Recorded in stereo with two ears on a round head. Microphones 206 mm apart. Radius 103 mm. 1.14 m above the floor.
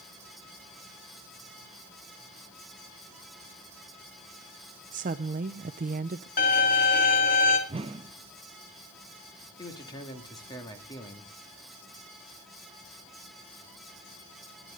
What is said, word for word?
Suddenly, at the end of... He was determined to spare my feelings.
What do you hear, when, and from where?
4.9 s a woman speaking: 35° right (ahead or behind), 0.5 m
6.4 s a violin: 40° left (ahead or behind), 2.5 m
7.7 s a whoosh: 25° right (ahead or behind), 0.6 m
9.6 s a man speaking: 20° left (ahead or behind), 2 m